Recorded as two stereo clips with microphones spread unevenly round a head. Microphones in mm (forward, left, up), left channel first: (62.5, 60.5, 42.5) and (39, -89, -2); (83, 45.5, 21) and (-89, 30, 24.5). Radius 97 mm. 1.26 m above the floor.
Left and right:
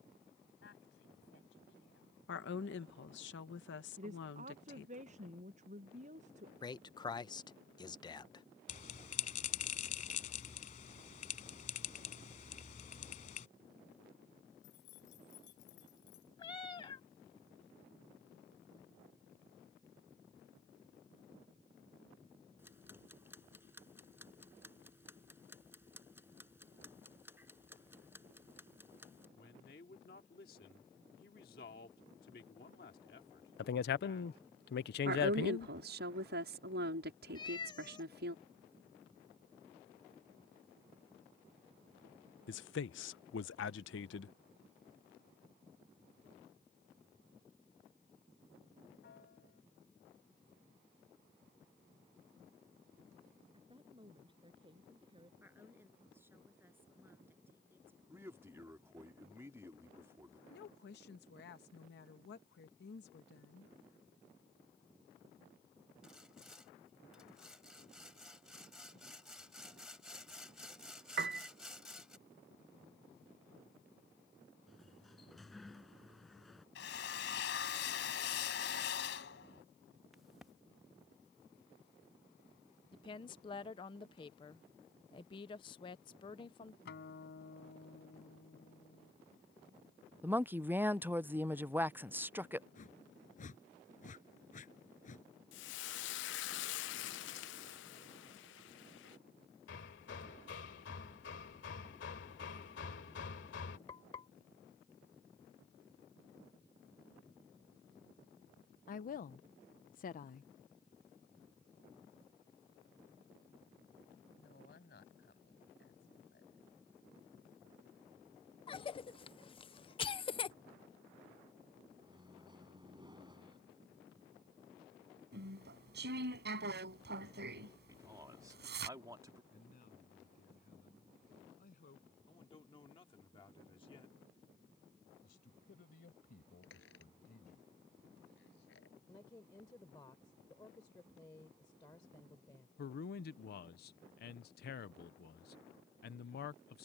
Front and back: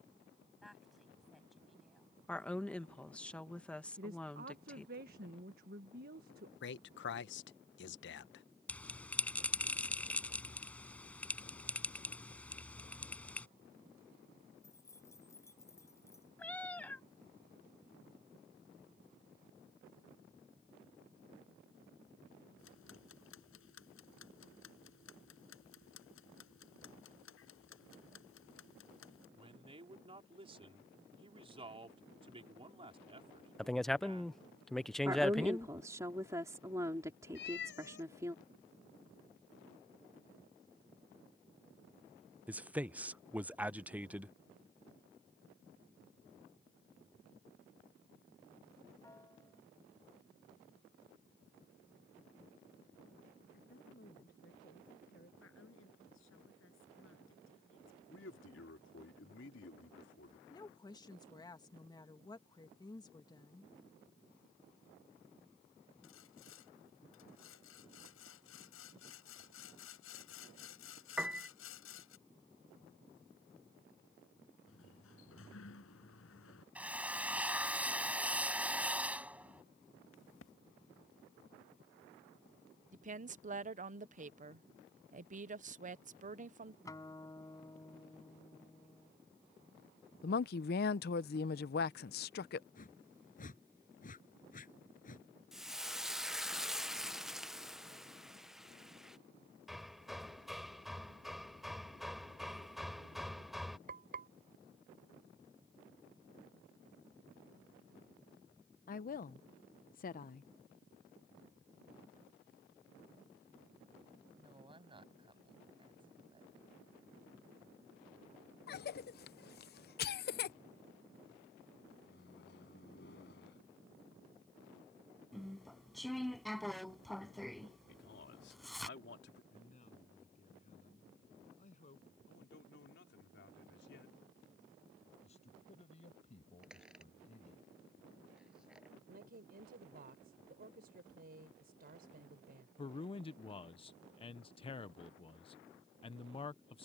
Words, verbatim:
Our own impulse shall with us it alone dictate. Which reveals to Great Christ is dead. When they would not listen, he resolved to make one last effort. Nothing has happened to make you change Our that own opinion? Impulse shall with us alone dictate the expression of feeling. His face was agitated. Three of the Iroquois immediately before them. No questions were asked, no matter what queer things were done. The pen splattered on the paper, a bead of sweat spurting from... The monkey ran towards the image of wax and struck it. I will, said I. No, I'm not coming. Chewing Apple Part three. God, I want to... And now, my dear Helen, I hope no one don't know nothing about it as yet. The stupidity of people is prodigious. When I came into the box, the orchestra played the Star-Spangled Banner. For ruined it was, and terrible it was, and the mark of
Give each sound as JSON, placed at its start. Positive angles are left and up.
{"t": 0.6, "sound": "a woman speaking", "azimuth_deg": 95}
{"t": 2.3, "sound": "a woman speaking", "azimuth_deg": 90}
{"t": 4.0, "sound": "a woman speaking", "azimuth_deg": -135}
{"t": 6.6, "sound": "a man speaking", "azimuth_deg": 15}
{"t": 8.7, "sound": "a bell", "azimuth_deg": 85}
{"t": 14.6, "sound": "keys jangling", "azimuth_deg": 80}
{"t": 16.4, "sound": "a cat meowing", "azimuth_deg": 85}
{"t": 22.6, "sound": "ticking", "azimuth_deg": -20}
{"t": 29.4, "sound": "a man speaking", "azimuth_deg": 125}
{"t": 33.6, "sound": "a man speaking", "azimuth_deg": 90}
{"t": 35.0, "sound": "a woman speaking", "azimuth_deg": -100}
{"t": 37.4, "sound": "a cat meowing", "azimuth_deg": 25}
{"t": 42.5, "sound": "a man speaking", "azimuth_deg": 105}
{"t": 49.0, "sound": "a piano", "azimuth_deg": 80}
{"t": 53.5, "sound": "a woman speaking", "azimuth_deg": -40}
{"t": 55.4, "sound": "a woman speaking", "azimuth_deg": -20}
{"t": 58.1, "sound": "a man speaking", "azimuth_deg": -25}
{"t": 60.5, "sound": "a woman speaking", "azimuth_deg": 70}
{"t": 66.0, "sound": "sawing", "azimuth_deg": -10}
{"t": 71.2, "sound": "a piano", "azimuth_deg": -90}
{"t": 74.7, "sound": "a sliding door", "azimuth_deg": -5}
{"t": 76.8, "sound": "a drill", "azimuth_deg": 105}
{"t": 80.1, "sound": "a crack", "azimuth_deg": -10}
{"t": 82.9, "sound": "a woman speaking", "azimuth_deg": 150}
{"t": 86.8, "sound": "a guitar", "azimuth_deg": 75}
{"t": 90.2, "sound": "a woman speaking", "azimuth_deg": -30}
{"t": 92.8, "sound": "a whoosh", "azimuth_deg": 45}
{"t": 95.5, "sound": "frying", "azimuth_deg": 95}
{"t": 99.7, "sound": "hammering", "azimuth_deg": 95}
{"t": 103.9, "sound": "frying", "azimuth_deg": 150}
{"t": 108.9, "sound": "a woman speaking", "azimuth_deg": 45}
{"t": 114.3, "sound": "a woman speaking", "azimuth_deg": 125}
{"t": 118.7, "sound": "a cough", "azimuth_deg": 20}
{"t": 122.0, "sound": "a microwave", "azimuth_deg": -35}
{"t": 125.3, "sound": "chewing", "azimuth_deg": -85}
{"t": 127.9, "sound": "a man speaking", "azimuth_deg": -30}
{"t": 129.5, "sound": "a man speaking", "azimuth_deg": 55}
{"t": 132.3, "sound": "a man speaking", "azimuth_deg": 25}
{"t": 135.2, "sound": "a man speaking", "azimuth_deg": 55}
{"t": 136.6, "sound": "a squeak", "azimuth_deg": 100}
{"t": 139.1, "sound": "a woman speaking", "azimuth_deg": 150}
{"t": 142.8, "sound": "a man speaking", "azimuth_deg": 60}